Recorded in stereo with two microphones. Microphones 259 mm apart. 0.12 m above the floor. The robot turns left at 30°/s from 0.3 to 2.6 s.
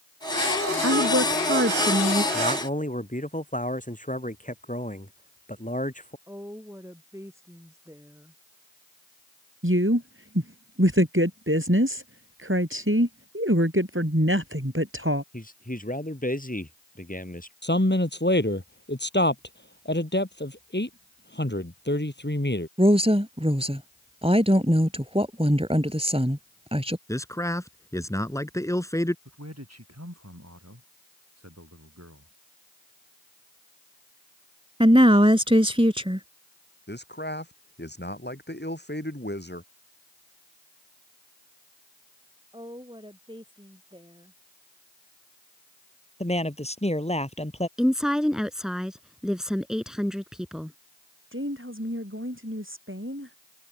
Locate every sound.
0.8 s a woman speaking: 110° right; by 2.2 s 150° right
2.3 s a man speaking: 20° left (ahead or behind); by 6.2 s 30° left (ahead or behind)
6.3 s a woman speaking: 10° right (ahead or behind)
9.6 s a woman speaking: 50° right (ahead or behind)
15.3 s a man speaking: 35° left (ahead or behind)
17.6 s a man speaking: 45° left (ahead or behind)
22.8 s a woman speaking: 20° right (ahead or behind)
27.1 s a man speaking: 10° left (ahead or behind)
29.2 s a man speaking: 80° right
34.8 s a woman speaking: 20° right (ahead or behind)
36.9 s a man speaking: 40° left (ahead or behind)
42.5 s a woman speaking: 20° right (ahead or behind)
46.2 s a man speaking: 25° left (ahead or behind)
47.8 s a woman speaking: centre (ahead or behind)
51.3 s a woman speaking: 50° right (ahead or behind)